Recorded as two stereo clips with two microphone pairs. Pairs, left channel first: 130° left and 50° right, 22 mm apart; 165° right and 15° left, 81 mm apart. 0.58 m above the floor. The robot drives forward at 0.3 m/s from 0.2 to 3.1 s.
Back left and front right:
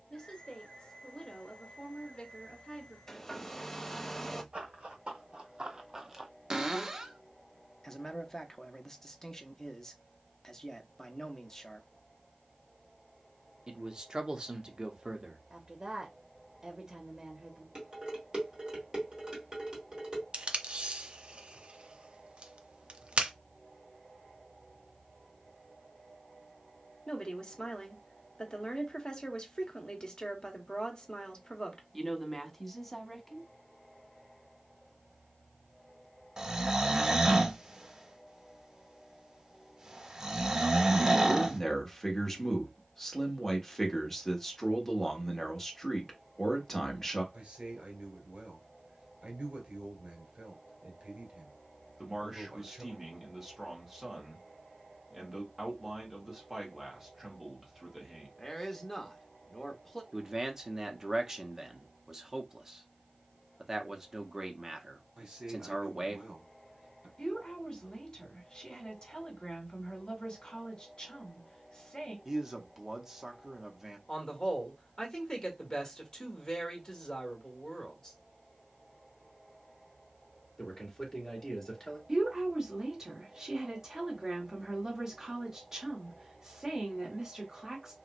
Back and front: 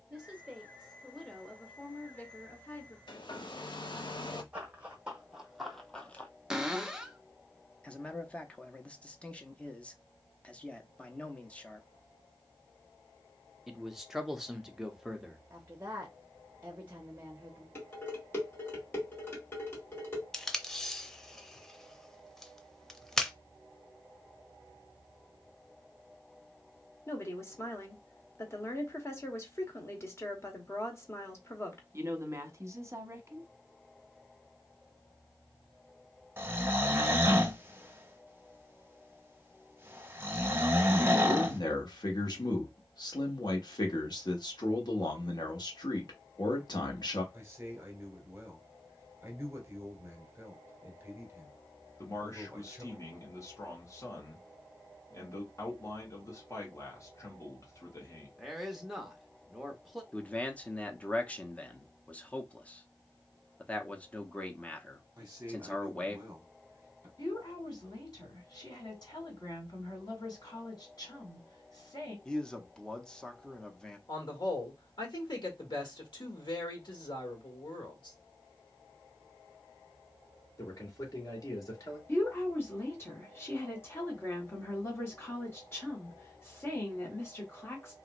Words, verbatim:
Missus Bates, the widow of a former vicar of Hyderabad. As a matter of fact, however, this distinction is, as yet, by no means sharp. It was troublesome to go further. After that, every time the man heard them... Nobody was smiling, but the learned professor was frequently disturbed by the broad smiles provoked. You know the Matthewses, I reckon? There, figures moved, slim white figures that strolled along the narrow street, or at times shot. I say I knew it well. I knew what the old man felt and pitied him. The marsh was steaming in the strong sun, and the outline of the spyglass trembled through the hay. There is not, nor pl- To advance in that direction, then, was hopeless. But that was no great matter, I say since I our way... Well. A few hours later, she had a telegram from her lover's college chum, saying... He is a bloodsucker and a vamp. On the whole, I think they get the best of two very desirable worlds. There were conflicting ideas of tele... A few hours later, she had a telegram from her lover's college chum, saying that Mister Clax...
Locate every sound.
0.1 s a woman speaking: 60° left, 0.7 m; by 3.0 s 150° left, 0.9 m
3.1 s a hair dryer: 155° right, 0.6 m; by 4.4 s 160° right, 0.6 m
4.5 s running footsteps: 55° right, 1.3 m; by 6.3 s 125° right, 0.6 m
6.5 s a cupboard door: 55° right, 0.5 m
7.8 s a man speaking: 140° left, 0.6 m
13.7 s a man speaking: 65° right, 0.7 m
15.5 s a woman speaking: 20° right, 0.7 m
17.8 s dishes clattering: 105° right, 1.8 m
20.3 s tape being pulled: 80° right, 0.5 m
27.1 s a woman speaking: 150° left, 1.0 m
31.9 s a woman speaking: 45° left, 0.8 m
36.4 s snoring: 20° right, 0.6 m
41.3 s a man speaking: 160° right, 1.1 m
47.3 s a man speaking: 45° right, 1.8 m
52.0 s a man speaking: 125° right, 1.4 m
58.4 s a man speaking: 95° left, 0.7 m
60.1 s a man speaking: 105° right, 0.7 m
65.2 s a man speaking: 35° right, 1.1 m
67.2 s a woman speaking: 175° left, 1.9 m
72.2 s a man speaking: 95° right, 0.6 m
74.1 s a man speaking: 175° right, 1.4 m
80.6 s a man speaking: 175° right, 1.7 m
82.1 s a woman speaking: 115° right, 1.4 m